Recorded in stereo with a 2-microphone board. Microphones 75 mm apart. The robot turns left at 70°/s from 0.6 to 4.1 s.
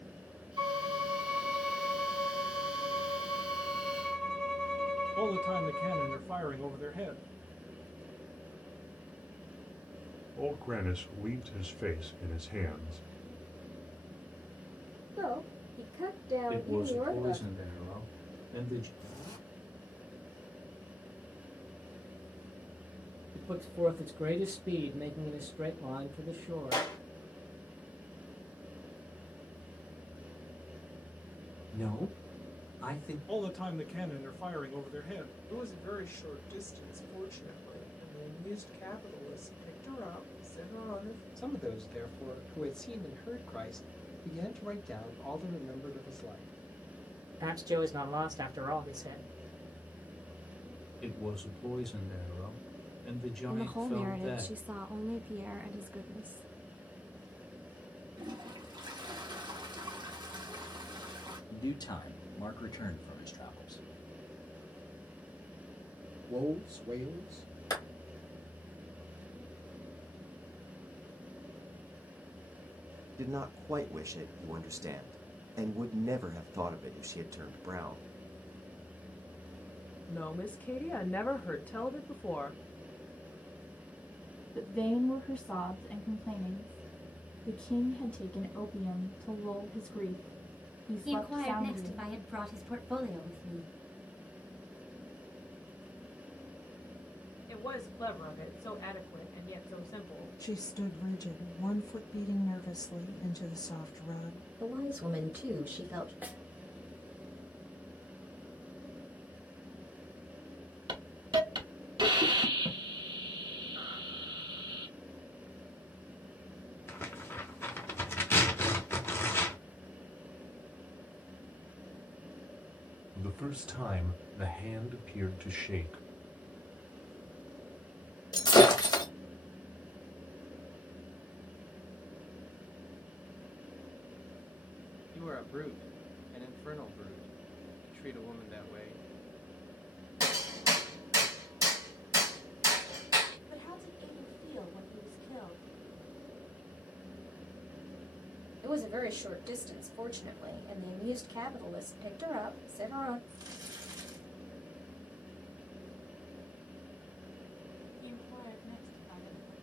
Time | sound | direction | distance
0.6 | a violin | 105° right | 0.7 m
5.2 | a man speaking | 25° right (ahead or behind) | 0.5 m
10.4 | a man speaking | 15° right (ahead or behind) | 0.6 m
15.2 | a woman speaking | 50° right (ahead or behind) | 1.4 m
16.5 | a man speaking | 50° right (ahead or behind) | 1.8 m
19.0 | a zipper | 65° left (ahead or behind) | 1.9 m
23.4 | a man speaking | 30° right (ahead or behind) | 0.6 m
26.7 | a clap | 65° left (ahead or behind) | 1.4 m
31.7 | a man speaking | 20° left (ahead or behind) | 1.0 m
33.3 | a man speaking | 5° left (ahead or behind) | 0.5 m
35.5 | a woman speaking | 40° left (ahead or behind) | 1.4 m
41.4 | a man speaking | 10° left (ahead or behind) | 1.0 m
47.4 | a man speaking | 55° right (ahead or behind) | 0.8 m
51.0 | a man speaking | 5° left (ahead or behind) | 1.0 m
53.5 | a woman speaking | 20° right (ahead or behind) | 0.5 m
58.2 | a toilet flushing | 75° right (ahead or behind) | 1.0 m
61.5 | a man speaking | 60° left (ahead or behind) | 0.8 m
66.3 | a man speaking | 45° right (ahead or behind) | 0.9 m
67.7 | a clap | 55° left (ahead or behind) | 1.1 m
73.2 | a man speaking | 40° right (ahead or behind) | 0.6 m
80.1 | a woman speaking | 20° left (ahead or behind) | 0.6 m
84.5 | a woman speaking | 15° left (ahead or behind) | 1.3 m
91.0 | a woman speaking | 5° right (ahead or behind) | 1.1 m
97.5 | a woman speaking | 55° left (ahead or behind) | 1.3 m
100.4 | a woman speaking | 55° left (ahead or behind) | 0.8 m
104.6 | a woman speaking | 25° right (ahead or behind) | 1.2 m
106.2 | a snare drum | 20° right (ahead or behind) | 0.5 m
110.9 | a hiss | 70° right (ahead or behind) | 0.8 m
116.9 | tearing paper | 30° left (ahead or behind) | 0.7 m
123.2 | a man speaking | 15° right (ahead or behind) | 0.8 m
128.3 | breaking glass | 65° left (ahead or behind) | 0.9 m
135.1 | a man speaking | 15° left (ahead or behind) | 0.6 m
140.2 | hammering | 50° right (ahead or behind) | 1.3 m
143.5 | a woman speaking | 70° left (ahead or behind) | 2.0 m
148.6 | a woman speaking | 65° right (ahead or behind) | 1.3 m
153.3 | crumpling | 60° right (ahead or behind) | 1.2 m
158.0 | a woman speaking | 55° left (ahead or behind) | 1.5 m